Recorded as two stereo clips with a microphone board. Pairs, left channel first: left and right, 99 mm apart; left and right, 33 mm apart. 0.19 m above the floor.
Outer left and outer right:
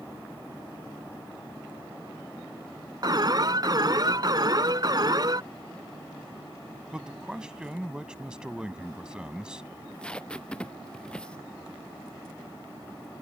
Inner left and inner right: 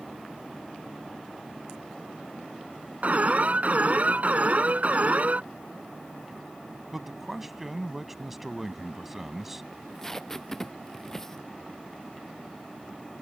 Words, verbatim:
But the question which Mister Lincoln presents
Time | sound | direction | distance
3.0 | an alarm | 45° right (ahead or behind) | ?
6.9 | a man speaking | 10° right (ahead or behind) | ?
9.7 | tape being pulled | 10° left (ahead or behind) | ?